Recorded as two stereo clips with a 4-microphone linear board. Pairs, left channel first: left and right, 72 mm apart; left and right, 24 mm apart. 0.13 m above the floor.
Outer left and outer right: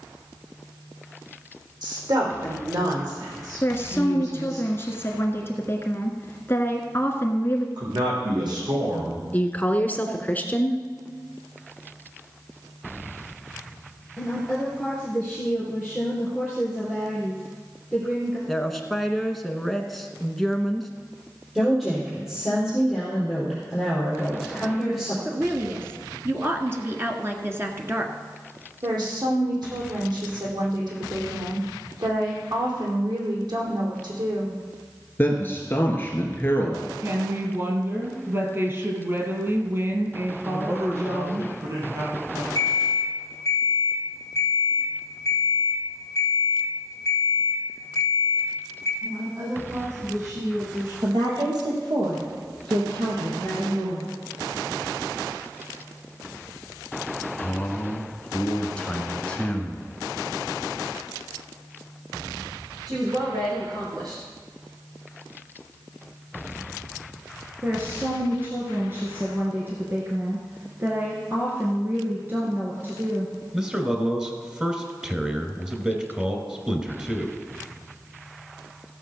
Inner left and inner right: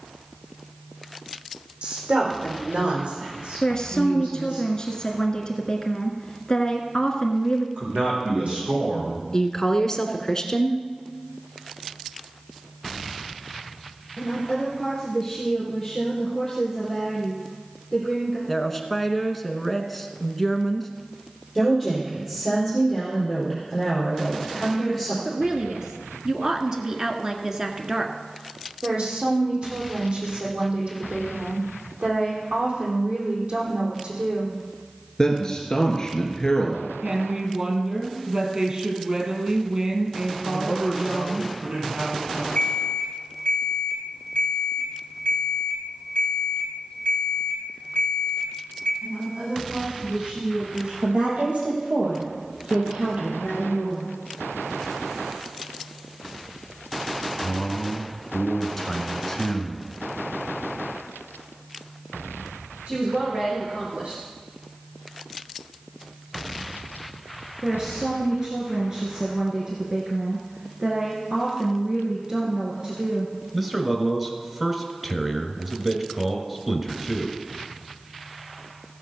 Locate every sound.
1.8 s a woman speaking: 70° right (ahead or behind), 5 m; by 4.6 s 60° right (ahead or behind), 7.5 m
3.6 s a woman speaking: 35° left (ahead or behind), 1.5 m
7.8 s a man speaking: 70° right (ahead or behind), 6.5 m
9.3 s a woman speaking: 20° left (ahead or behind), 1.2 m
14.2 s a woman speaking: 5° right (ahead or behind), 3 m
18.5 s a woman speaking: centre (ahead or behind), 1.1 m
21.6 s a woman speaking: 5° right (ahead or behind), 4.5 m
25.2 s a woman speaking: 30° right (ahead or behind), 1.5 m
28.8 s a woman speaking: 70° right (ahead or behind), 5 m
35.2 s a man speaking: 30° left (ahead or behind), 1.8 m
37.0 s a woman speaking: 40° right (ahead or behind), 2.5 m
40.4 s a man speaking: 50° right (ahead or behind), 4 m
42.5 s an alarm clock: 40° left (ahead or behind), 1.7 m
49.0 s a woman speaking: 60° right (ahead or behind), 7 m
51.0 s a woman speaking: 65° right (ahead or behind), 4 m
57.4 s a man speaking: 15° left (ahead or behind), 1.6 m
62.9 s a woman speaking: 65° right (ahead or behind), 5.5 m
67.6 s a woman speaking: 30° right (ahead or behind), 2.0 m
73.5 s a man speaking: 15° right (ahead or behind), 1.8 m